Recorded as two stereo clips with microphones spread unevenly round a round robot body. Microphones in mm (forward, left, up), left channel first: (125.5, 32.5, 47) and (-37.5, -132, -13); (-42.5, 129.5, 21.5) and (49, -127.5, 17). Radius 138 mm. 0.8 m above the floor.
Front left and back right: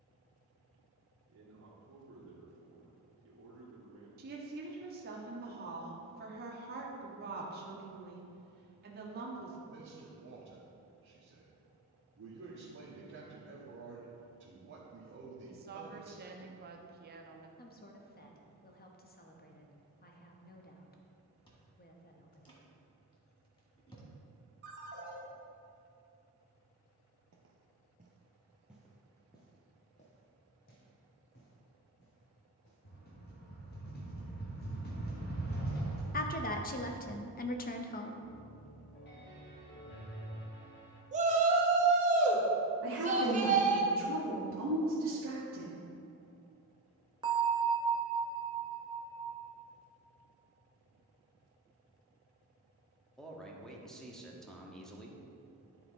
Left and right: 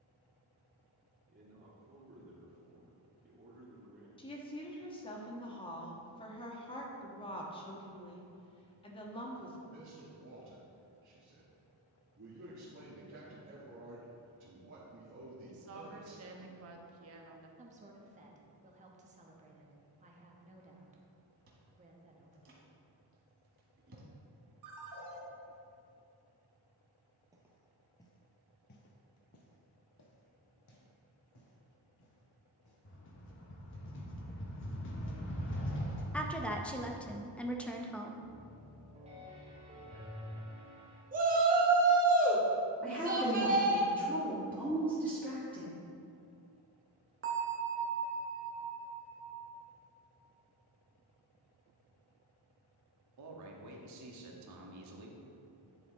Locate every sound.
1.3 s a man speaking: 130° right, 1.5 m
4.2 s a woman speaking: straight behind, 1.1 m
9.7 s a man speaking: 115° right, 1.4 m
15.5 s a woman speaking: 105° right, 1.0 m
17.6 s a woman speaking: 10° right, 1.1 m
21.5 s chewing: 20° right, 1.8 m
24.6 s a ringtone: 90° right, 2.5 m
27.3 s footsteps: 140° right, 0.9 m; by 32.8 s 85° left, 3 m
32.9 s a rattle: 95° left, 1.2 m
36.1 s a woman speaking: 30° left, 0.6 m
38.2 s a piano: straight ahead, 1.5 m
41.1 s a shout: 115° right, 1.2 m
42.8 s a woman speaking: 155° right, 1.7 m
47.2 s a bell: 85° right, 1.0 m
53.2 s a man speaking: 45° right, 1.2 m